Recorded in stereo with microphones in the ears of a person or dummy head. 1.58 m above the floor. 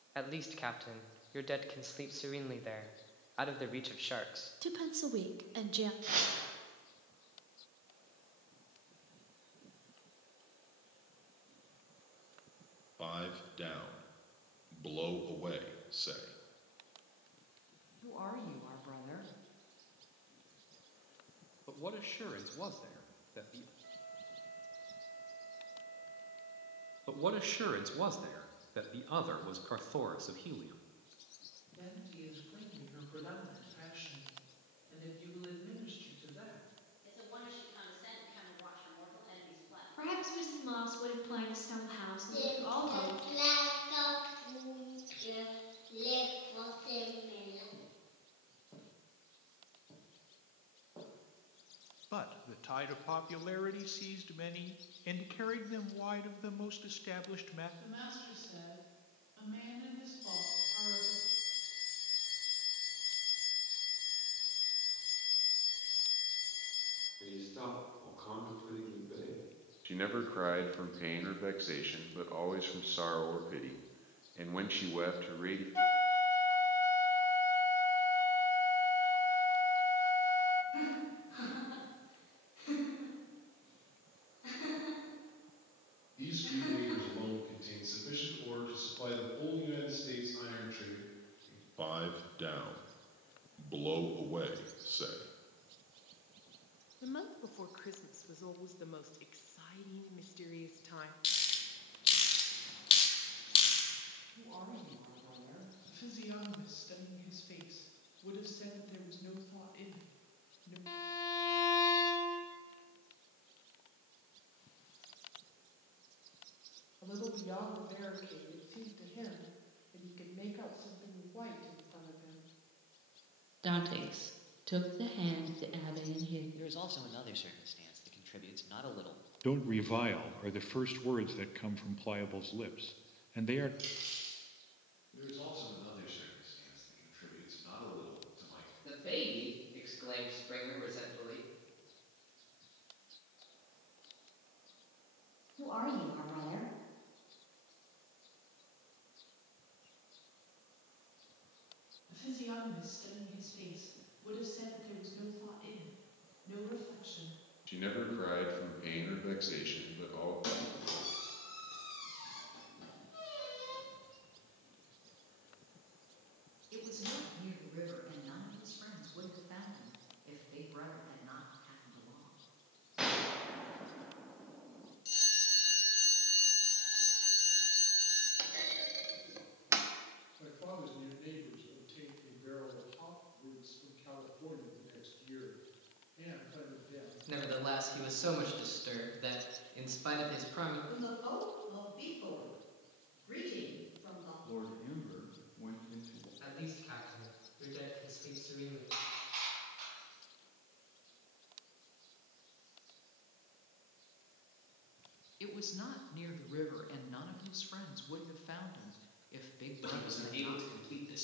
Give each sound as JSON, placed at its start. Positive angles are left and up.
{"t": 0.1, "sound": "a man speaking", "side_deg": 0, "distance_m": 0.5}
{"t": 4.6, "sound": "a woman speaking", "side_deg": -60, "distance_m": 0.6}
{"t": 6.0, "sound": "a whoosh", "side_deg": -45, "distance_m": 1.8}
{"t": 13.0, "sound": "a man speaking", "side_deg": 0, "distance_m": 0.9}
{"t": 18.0, "sound": "a woman speaking", "side_deg": 60, "distance_m": 1.0}
{"t": 21.7, "sound": "a man speaking", "side_deg": 15, "distance_m": 0.7}
{"t": 23.8, "sound": "a flute", "side_deg": -65, "distance_m": 1.2}
{"t": 27.1, "sound": "a man speaking", "side_deg": -65, "distance_m": 0.7}
{"t": 31.8, "sound": "a woman speaking", "side_deg": 15, "distance_m": 4.0}
{"t": 37.0, "sound": "a woman speaking", "side_deg": 85, "distance_m": 2.5}
{"t": 40.0, "sound": "a woman speaking", "side_deg": 75, "distance_m": 1.3}
{"t": 42.3, "sound": "singing", "side_deg": 55, "distance_m": 4.0}
{"t": 47.7, "sound": "footsteps", "side_deg": 35, "distance_m": 4.0}
{"t": 52.1, "sound": "a man speaking", "side_deg": 60, "distance_m": 0.5}
{"t": 57.8, "sound": "a woman speaking", "side_deg": -85, "distance_m": 3.5}
{"t": 60.2, "sound": "a bell", "side_deg": 50, "distance_m": 0.8}
{"t": 67.2, "sound": "a man speaking", "side_deg": 5, "distance_m": 5.0}
{"t": 69.8, "sound": "a man speaking", "side_deg": -10, "distance_m": 0.7}
{"t": 75.8, "sound": "a flute", "side_deg": 15, "distance_m": 0.5}
{"t": 80.7, "sound": "laughter", "side_deg": 85, "distance_m": 4.0}
{"t": 86.2, "sound": "a man speaking", "side_deg": 15, "distance_m": 3.0}
{"t": 91.8, "sound": "a man speaking", "side_deg": -10, "distance_m": 0.7}
{"t": 97.0, "sound": "a woman speaking", "side_deg": 55, "distance_m": 0.6}
{"t": 101.2, "sound": "a rattle", "side_deg": 30, "distance_m": 0.9}
{"t": 104.3, "sound": "a woman speaking", "side_deg": -40, "distance_m": 3.0}
{"t": 105.9, "sound": "a woman speaking", "side_deg": 55, "distance_m": 1.8}
{"t": 110.9, "sound": "a violin", "side_deg": 20, "distance_m": 0.7}
{"t": 117.0, "sound": "a woman speaking", "side_deg": 15, "distance_m": 2.0}
{"t": 123.6, "sound": "a woman speaking", "side_deg": -25, "distance_m": 1.0}
{"t": 126.5, "sound": "a man speaking", "side_deg": 40, "distance_m": 0.7}
{"t": 129.4, "sound": "a man speaking", "side_deg": 5, "distance_m": 0.5}
{"t": 133.8, "sound": "cutlery clinking", "side_deg": -35, "distance_m": 3.0}
{"t": 135.1, "sound": "a man speaking", "side_deg": 85, "distance_m": 2.0}
{"t": 138.8, "sound": "a man speaking", "side_deg": 15, "distance_m": 3.0}
{"t": 145.6, "sound": "a woman speaking", "side_deg": 30, "distance_m": 2.5}
{"t": 152.1, "sound": "a woman speaking", "side_deg": 80, "distance_m": 5.0}
{"t": 157.7, "sound": "a man speaking", "side_deg": 50, "distance_m": 1.7}
{"t": 160.4, "sound": "a squeak", "side_deg": 70, "distance_m": 2.5}
{"t": 166.7, "sound": "a woman speaking", "side_deg": -75, "distance_m": 1.7}
{"t": 173.0, "sound": "a gunshot", "side_deg": -5, "distance_m": 0.6}
{"t": 175.1, "sound": "a bell", "side_deg": 50, "distance_m": 3.0}
{"t": 178.4, "sound": "a clunk", "side_deg": -15, "distance_m": 0.7}
{"t": 180.4, "sound": "a woman speaking", "side_deg": 30, "distance_m": 3.0}
{"t": 187.3, "sound": "a man speaking", "side_deg": -85, "distance_m": 1.4}
{"t": 190.9, "sound": "a woman speaking", "side_deg": 80, "distance_m": 3.5}
{"t": 194.4, "sound": "a man speaking", "side_deg": 45, "distance_m": 0.9}
{"t": 196.4, "sound": "a man speaking", "side_deg": 80, "distance_m": 5.0}
{"t": 198.9, "sound": "dishes clattering", "side_deg": -45, "distance_m": 2.5}
{"t": 205.4, "sound": "a woman speaking", "side_deg": 70, "distance_m": 1.0}
{"t": 209.8, "sound": "a man speaking", "side_deg": 55, "distance_m": 2.5}